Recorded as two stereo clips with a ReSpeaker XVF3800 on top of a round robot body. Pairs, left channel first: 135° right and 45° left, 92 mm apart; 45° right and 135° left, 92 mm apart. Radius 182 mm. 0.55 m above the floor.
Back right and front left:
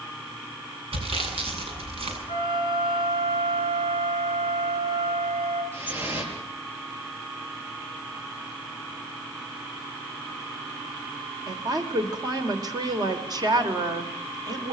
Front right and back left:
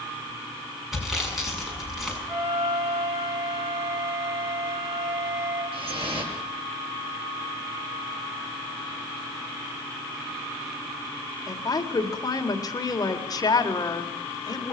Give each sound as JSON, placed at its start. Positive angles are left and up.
{"t": 0.9, "sound": "sawing", "azimuth_deg": 45, "distance_m": 7.5}
{"t": 2.3, "sound": "a flute", "azimuth_deg": 80, "distance_m": 9.0}
{"t": 5.7, "sound": "dripping", "azimuth_deg": 110, "distance_m": 6.0}
{"t": 11.5, "sound": "a woman speaking", "azimuth_deg": 0, "distance_m": 3.5}